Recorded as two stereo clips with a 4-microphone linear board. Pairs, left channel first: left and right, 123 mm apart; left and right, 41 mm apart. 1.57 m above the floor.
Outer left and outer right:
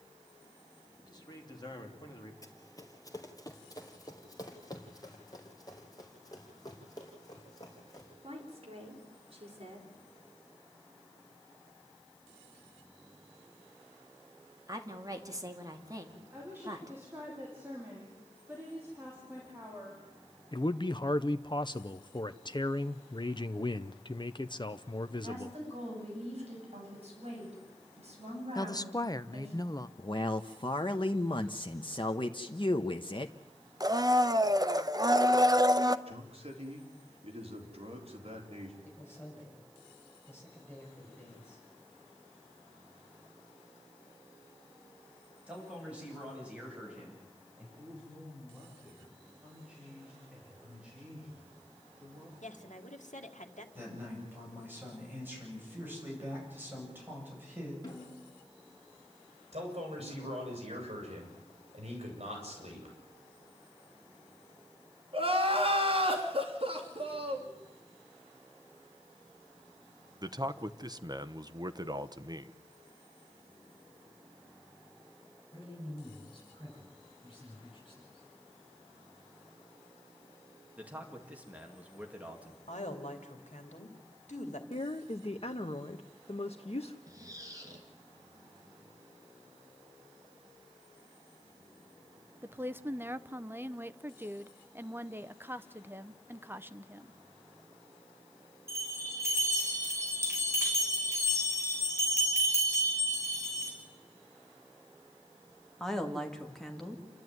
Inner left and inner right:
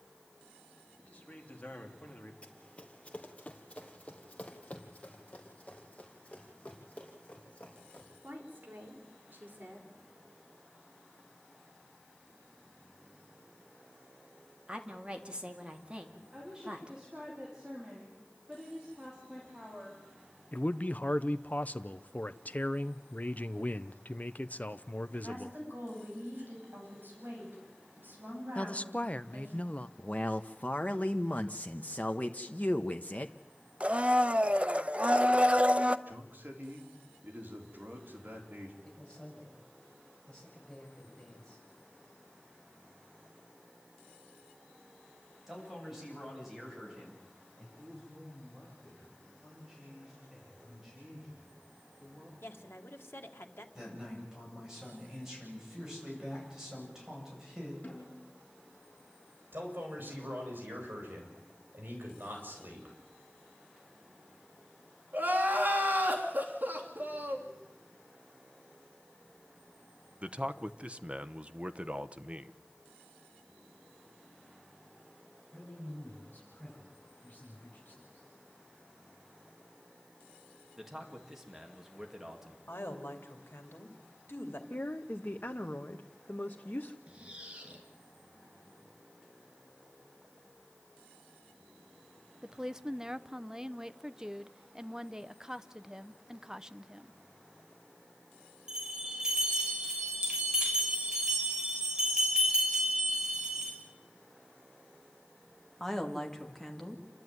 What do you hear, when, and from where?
1.0 s a man speaking: 35° left (ahead or behind), 3 m
2.4 s running footsteps: 30° left (ahead or behind), 2 m
8.2 s a woman speaking: 50° right (ahead or behind), 5 m
14.7 s a woman speaking: 30° right (ahead or behind), 2.5 m
16.3 s a woman speaking: 20° right (ahead or behind), 3.5 m
20.5 s a man speaking: 40° left (ahead or behind), 0.6 m
25.2 s a woman speaking: 55° right (ahead or behind), 10 m
28.6 s a woman speaking: 30° left (ahead or behind), 0.8 m
30.0 s a man speaking: 45° left (ahead or behind), 0.8 m
33.8 s a blender: 30° right (ahead or behind), 0.7 m
36.1 s a man speaking: 55° right (ahead or behind), 3.5 m
38.8 s a man speaking: 15° left (ahead or behind), 8 m
45.5 s a man speaking: 10° right (ahead or behind), 9.5 m
47.8 s a man speaking: 10° right (ahead or behind), 6 m
52.4 s a woman speaking: 85° left, 1.9 m
53.8 s a man speaking: 15° right (ahead or behind), 9.5 m
57.8 s a snare drum: 30° left (ahead or behind), 5.5 m
59.5 s a man speaking: 60° right (ahead or behind), 7 m
65.1 s crying: 50° right (ahead or behind), 3 m
70.2 s a man speaking: 35° right (ahead or behind), 0.8 m
75.5 s a man speaking: 40° left (ahead or behind), 7.5 m
80.8 s a man speaking: 15° right (ahead or behind), 2.5 m
82.7 s a woman speaking: 70° left (ahead or behind), 2.5 m
84.7 s a woman speaking: 55° left (ahead or behind), 1.0 m
87.1 s a squeak: 30° right (ahead or behind), 2.5 m
92.4 s a woman speaking: 20° right (ahead or behind), 0.7 m
98.7 s a bell: 20° right (ahead or behind), 5.5 m
105.8 s a woman speaking: centre (ahead or behind), 2.5 m